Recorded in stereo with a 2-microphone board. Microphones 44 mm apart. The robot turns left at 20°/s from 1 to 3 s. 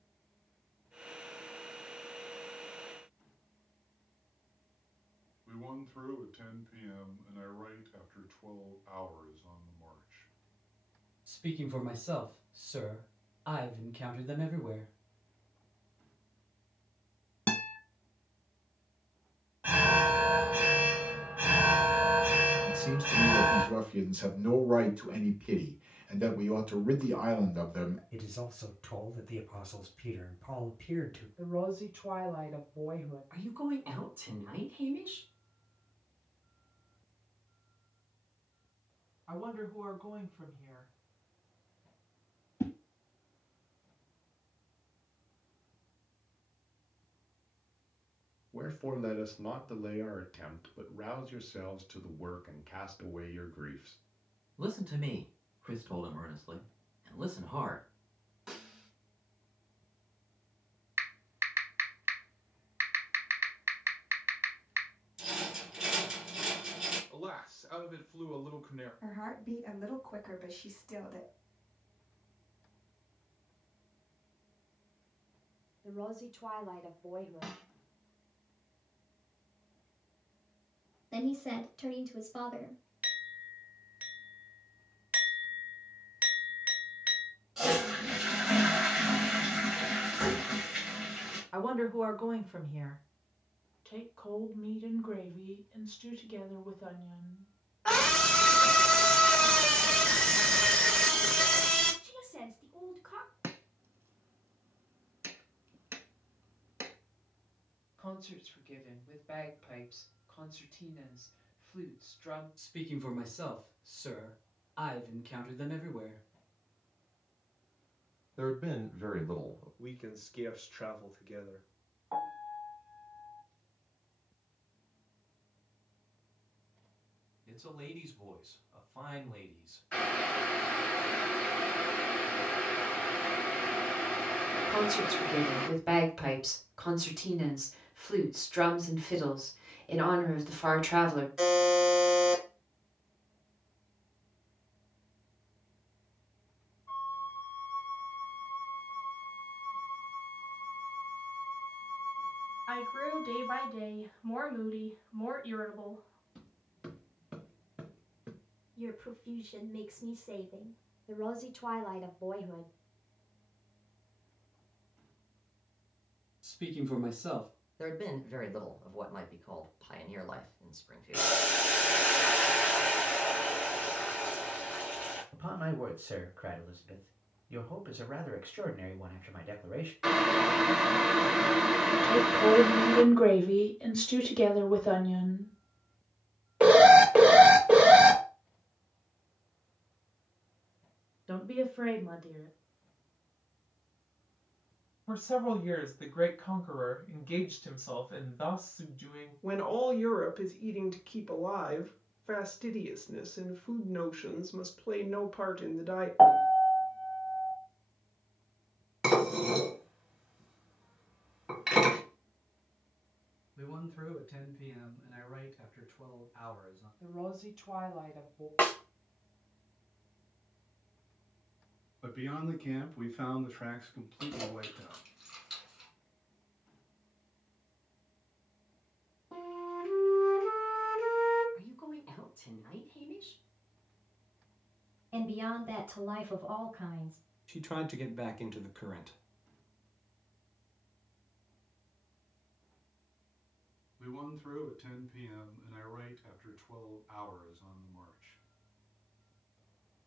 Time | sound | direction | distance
5.5 | a man speaking | 20° right (ahead or behind) | 1.3 m
11.3 | a man speaking | 35° right (ahead or behind) | 1.8 m
17.5 | a guitar | 35° left (ahead or behind) | 0.5 m
19.6 | an alarm | 40° right (ahead or behind) | 0.7 m
22.6 | a man speaking | 25° right (ahead or behind) | 0.9 m
28.1 | a man speaking | 15° left (ahead or behind) | 1.6 m
31.4 | a woman speaking | 35° right (ahead or behind) | 1.7 m
33.3 | a woman speaking | 45° right (ahead or behind) | 1.1 m
39.3 | a woman speaking | centre (ahead or behind) | 2.5 m
42.6 | a whoosh | 75° left (ahead or behind) | 0.6 m
48.5 | a man speaking | 10° left (ahead or behind) | 0.9 m
54.6 | a man speaking | 30° right (ahead or behind) | 0.9 m
58.5 | a snare drum | 10° right (ahead or behind) | 2.5 m
61.0 | typing on a keyboard | 85° right | 0.7 m
65.2 | a rattle | 10° right (ahead or behind) | 1.4 m
67.1 | a man speaking | 5° left (ahead or behind) | 1.1 m
69.0 | a woman speaking | 10° left (ahead or behind) | 2 m
75.8 | a woman speaking | centre (ahead or behind) | 1.2 m
77.4 | a snare drum | 5° right (ahead or behind) | 0.6 m
81.1 | a woman speaking | 5° left (ahead or behind) | 1.7 m
83.0 | a clink | 35° right (ahead or behind) | 0.6 m
87.6 | a toilet flushing | 5° right (ahead or behind) | 1.2 m
91.5 | a woman speaking | 10° right (ahead or behind) | 0.8 m
93.8 | a woman speaking | 25° left (ahead or behind) | 1.1 m
97.8 | a scream | 20° left (ahead or behind) | 0.8 m
102.0 | a woman speaking | 20° right (ahead or behind) | 1.0 m
103.4 | chopping | 75° right (ahead or behind) | 0.5 m
108.0 | a woman speaking | 30° left (ahead or behind) | 1.9 m
112.6 | a man speaking | 15° left (ahead or behind) | 1.5 m
118.4 | a man speaking | 20° right (ahead or behind) | 1.0 m
119.8 | a man speaking | 5° left (ahead or behind) | 1.0 m
122.1 | a piano | 30° right (ahead or behind) | 0.7 m
127.5 | a man speaking | 10° right (ahead or behind) | 2.5 m
129.9 | boiling | 30° left (ahead or behind) | 2 m
134.7 | a woman speaking | centre (ahead or behind) | 2 m
141.4 | a buzzer | 10° right (ahead or behind) | 2 m
146.9 | a flute | 70° left (ahead or behind) | 0.8 m
152.7 | a woman speaking | 25° left (ahead or behind) | 2.5 m
156.3 | footsteps | 15° left (ahead or behind) | 1.9 m
158.8 | a woman speaking | 15° right (ahead or behind) | 0.8 m
161.1 | a woman speaking | 20° left (ahead or behind) | 0.8 m
166.4 | a man speaking | 15° right (ahead or behind) | 1.8 m
167.8 | a man speaking | 20° left (ahead or behind) | 0.8 m
171.1 | boiling | 40° left (ahead or behind) | 1.7 m
175.3 | a man speaking | 50° right (ahead or behind) | 1.4 m
180.0 | boiling | 10° right (ahead or behind) | 0.5 m
182.0 | a woman speaking | 20° left (ahead or behind) | 1.2 m
186.6 | an alarm | 25° right (ahead or behind) | 1.0 m
191.3 | a woman speaking | 15° right (ahead or behind) | 1.0 m
195.1 | a woman speaking | 50° left (ahead or behind) | 1.6 m
199.4 | a woman speaking | 20° left (ahead or behind) | 0.8 m
206.2 | a piano | 20° left (ahead or behind) | 0.8 m
209.0 | dishes clattering | 10° right (ahead or behind) | 1.4 m
213.6 | a man speaking | 40° left (ahead or behind) | 2.5 m
217.0 | a woman speaking | centre (ahead or behind) | 2.5 m
218.6 | a snare drum | 50° left (ahead or behind) | 0.7 m
222.0 | a man speaking | 10° left (ahead or behind) | 1.7 m
224.2 | keys jangling | 10° right (ahead or behind) | 1.8 m
229.3 | a flute | 15° left (ahead or behind) | 2 m
231.5 | a woman speaking | 40° left (ahead or behind) | 0.9 m
235.1 | a woman speaking | 50° right (ahead or behind) | 1.7 m
237.5 | a man speaking | centre (ahead or behind) | 0.8 m
244.0 | a man speaking | 5° left (ahead or behind) | 2.5 m